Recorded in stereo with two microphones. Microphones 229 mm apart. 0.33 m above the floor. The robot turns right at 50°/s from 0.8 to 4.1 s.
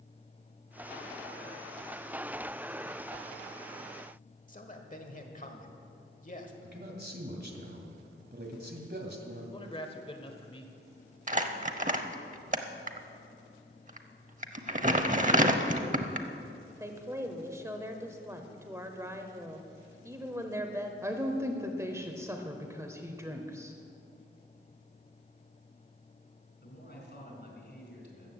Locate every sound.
4.5 s a man speaking: 35° left (ahead or behind), 1.2 m
6.6 s a man speaking: 50° right (ahead or behind), 2 m
9.5 s a man speaking: 25° left (ahead or behind), 1.0 m
11.3 s crumpling: 35° right (ahead or behind), 0.8 m
16.8 s a woman speaking: 15° right (ahead or behind), 1.1 m
21.0 s a woman speaking: 15° right (ahead or behind), 0.9 m
26.6 s a man speaking: 50° left (ahead or behind), 3.5 m